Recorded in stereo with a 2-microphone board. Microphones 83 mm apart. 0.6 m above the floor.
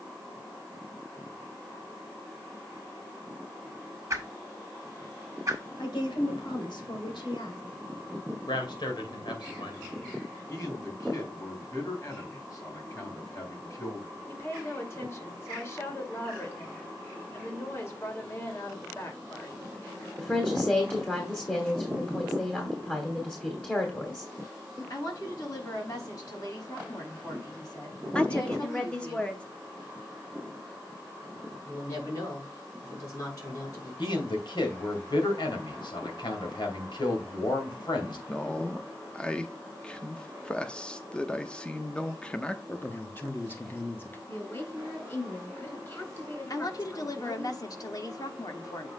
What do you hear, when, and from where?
4.1 s a whoosh: 40° right (ahead or behind), 1.9 m
5.8 s a woman speaking: 75° left (ahead or behind), 2.5 m
8.5 s a man speaking: 70° left (ahead or behind), 2.5 m
10.5 s a man speaking: 50° left (ahead or behind), 3.5 m
14.3 s a woman speaking: 35° left (ahead or behind), 2.5 m
20.2 s a woman speaking: 20° left (ahead or behind), 2 m
24.9 s a woman speaking: 55° left (ahead or behind), 4.5 m
28.1 s a woman speaking: 15° left (ahead or behind), 1.2 m
31.6 s a woman speaking: 50° left (ahead or behind), 5 m
34.0 s a man speaking: 70° left (ahead or behind), 2.5 m
38.3 s a man speaking: 15° left (ahead or behind), 0.8 m
42.7 s a man speaking: 25° left (ahead or behind), 1.1 m
44.3 s a woman speaking: 30° left (ahead or behind), 4 m
46.5 s a woman speaking: 50° left (ahead or behind), 1.2 m